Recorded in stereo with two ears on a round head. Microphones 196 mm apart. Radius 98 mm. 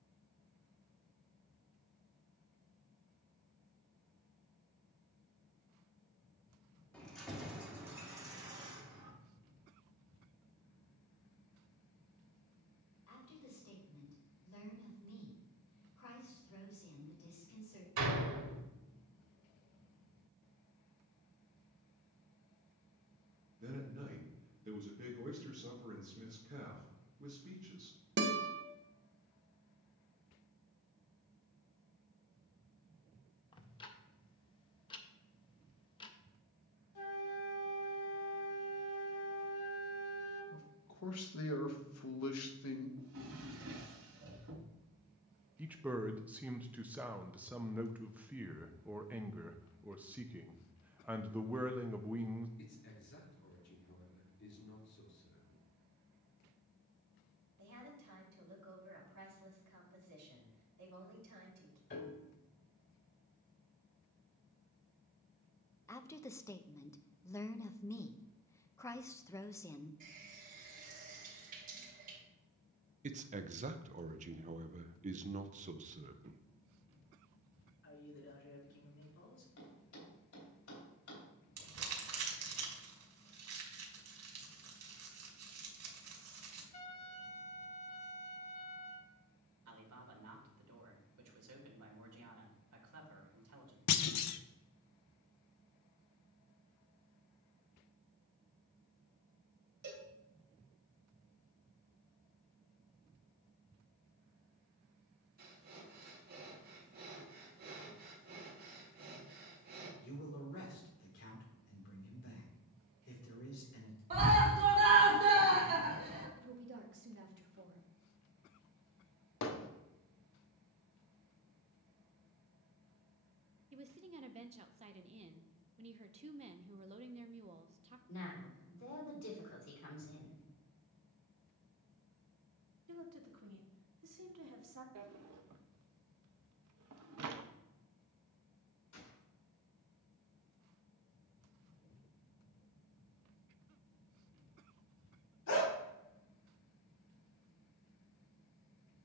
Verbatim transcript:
After the statement, "Learn of me," Christ throws in the disconcerting. Then at night, there was a big oyster supper in Smith's Caf with speeches. Of course they are foolish things. Each bird seemed to sound some note of fear or anger or seeking, and the whirling of wings. Its exact origin, however, is not so certain. They haven't time to look over a priceless composition. They've only time to... After the statement, "Learn of me," Christ throws in. Its exact origin, however, is not so certain. Are you the daughter of the King of Naples? Alibaba knocked at the door, which was opened by Morgiana, a clever, intelligent... You will arrest the Count and bring him back. If there is an... It will be dark soon after four. He was sitting on a bench outside an inn when he heard two men who were loading their mules talk. Now, there the difficulty comes in. He looked at the Queen, who seemed to have some...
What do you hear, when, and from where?
6.9 s keys jangling: 5° left (ahead or behind), 1.7 m; by 9.1 s 25° right (ahead or behind), 2 m
13.1 s a woman speaking: 70° left (ahead or behind), 3 m
18.0 s a door slam: 75° right (ahead or behind), 1.7 m
23.6 s a man speaking: 35° right (ahead or behind), 1.4 m
28.2 s a guitar: 50° right (ahead or behind), 1.0 m
33.5 s ticking: 20° left (ahead or behind), 0.7 m
37.0 s a flute: 75° left (ahead or behind), 1.9 m
40.5 s a man speaking: 70° left (ahead or behind), 1.2 m
43.0 s a drawer: 65° right (ahead or behind), 2.5 m
45.6 s a man speaking: 5° right (ahead or behind), 0.6 m
52.6 s a man speaking: 55° left (ahead or behind), 3.5 m
57.6 s a woman speaking: 80° right, 2.5 m
61.9 s a piano: 50° left (ahead or behind), 2 m
65.9 s a woman speaking: 15° left (ahead or behind), 0.6 m
70.0 s a running tap: 40° right (ahead or behind), 2.5 m
73.0 s a man speaking: 30° right (ahead or behind), 0.6 m
77.8 s a man speaking: 55° left (ahead or behind), 3.5 m
79.6 s a thud: 70° left (ahead or behind), 3 m
81.6 s crumpling: 75° right (ahead or behind), 2 m
86.7 s a trumpet: 30° left (ahead or behind), 1.5 m
89.7 s a man speaking: 75° right (ahead or behind), 2 m
93.9 s a clunk: 80° left, 0.5 m
99.8 s a cowbell: 50° right (ahead or behind), 2.0 m
105.4 s breathing: 40° right (ahead or behind), 2 m
110.0 s a man speaking: 75° left (ahead or behind), 4 m
114.1 s a scream: 30° right (ahead or behind), 3 m
116.4 s a woman speaking: 50° right (ahead or behind), 1.6 m
119.4 s hammering: 60° left (ahead or behind), 1.0 m
123.7 s a woman speaking: 30° right (ahead or behind), 0.6 m
128.1 s a woman speaking: 80° left, 3.5 m
132.9 s a woman speaking: 80° right, 1.7 m
134.9 s a drawer: 75° right (ahead or behind), 0.8 m
138.9 s a gunshot: 75° left (ahead or behind), 3.5 m
145.5 s a dog barking: 70° left (ahead or behind), 3.5 m